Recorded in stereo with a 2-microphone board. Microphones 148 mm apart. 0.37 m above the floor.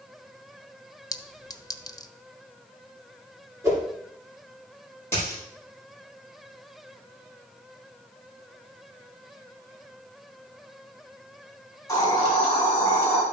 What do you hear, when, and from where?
1.1 s a clink: 25° left (ahead or behind), 0.6 m
3.6 s a whoosh: 20° right (ahead or behind), 3.5 m
5.1 s a dropped coin: 15° left (ahead or behind), 4 m
11.9 s a hiss: 20° left (ahead or behind), 3.5 m